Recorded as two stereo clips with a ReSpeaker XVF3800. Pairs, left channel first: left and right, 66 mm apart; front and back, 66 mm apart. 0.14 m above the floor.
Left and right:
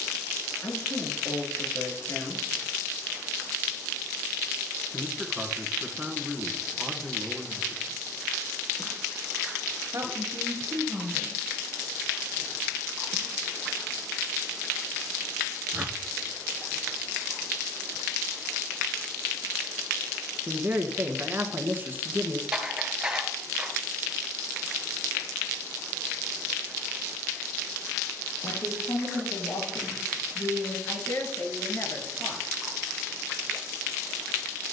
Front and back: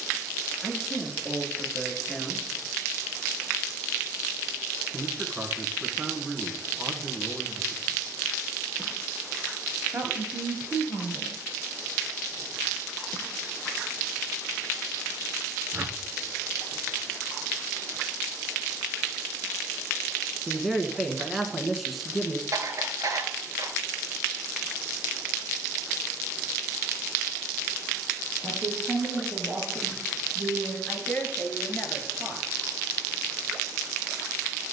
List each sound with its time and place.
0.6 s a woman speaking: 90° left, 2.5 m
4.9 s a man speaking: 145° right, 1.5 m
9.9 s a woman speaking: 125° right, 2 m
15.7 s a whoosh: 145° right, 0.9 m
20.5 s a man speaking: 90° right, 1.2 m
22.5 s dishes clattering: 165° right, 1.4 m
28.4 s a woman speaking: 105° left, 4.5 m
30.9 s a woman speaking: 55° left, 2 m